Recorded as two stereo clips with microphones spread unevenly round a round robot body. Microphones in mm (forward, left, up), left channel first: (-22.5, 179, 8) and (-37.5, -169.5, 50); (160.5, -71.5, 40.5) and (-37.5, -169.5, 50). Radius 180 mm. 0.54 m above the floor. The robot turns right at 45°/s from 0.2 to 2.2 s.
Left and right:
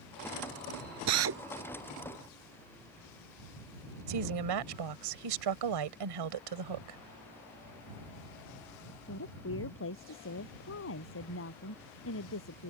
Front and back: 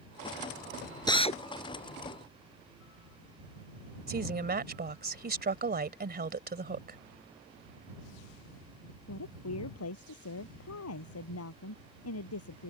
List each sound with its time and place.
1.1 s a drill: 45° right; by 1.4 s 30° right
4.1 s a woman speaking: 110° right
9.1 s a woman speaking: 30° left